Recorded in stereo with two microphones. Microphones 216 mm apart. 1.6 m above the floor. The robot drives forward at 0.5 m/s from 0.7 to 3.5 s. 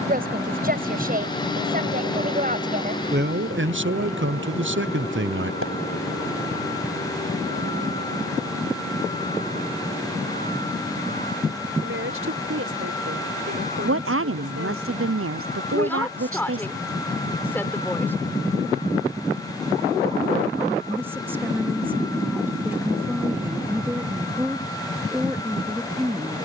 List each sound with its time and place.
0.1 s a woman speaking: 45° right (ahead or behind); by 3.0 s 40° right (ahead or behind)
3.1 s a man speaking: 50° right (ahead or behind); by 5.5 s 65° right (ahead or behind)
5.6 s a splash: 75° right (ahead or behind)
11.8 s a woman speaking: 75° right (ahead or behind)
13.8 s a woman speaking: 80° right
15.7 s a woman speaking: 10° left (ahead or behind)
20.9 s a woman speaking: 10° right (ahead or behind)